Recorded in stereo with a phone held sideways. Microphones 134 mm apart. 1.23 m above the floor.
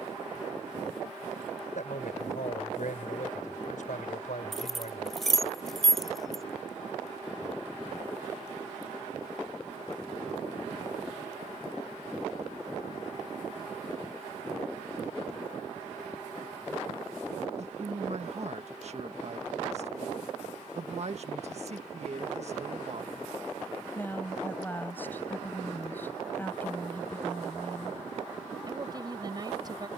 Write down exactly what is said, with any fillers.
That moment in the hall when Graham and look at him, he's probably going to play with Jim right now. In my heart, she replied honestly, obliged me to seek the aid of this little body. Now, at last, I believe, after I have begun to learn. I will give you the night to book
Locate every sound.
1.8 s a man speaking: 75° left (ahead or behind)
4.5 s keys jangling: centre (ahead or behind)
17.6 s a man speaking: 55° right (ahead or behind)
23.9 s a woman speaking: 15° left (ahead or behind)
28.7 s a woman speaking: 30° right (ahead or behind)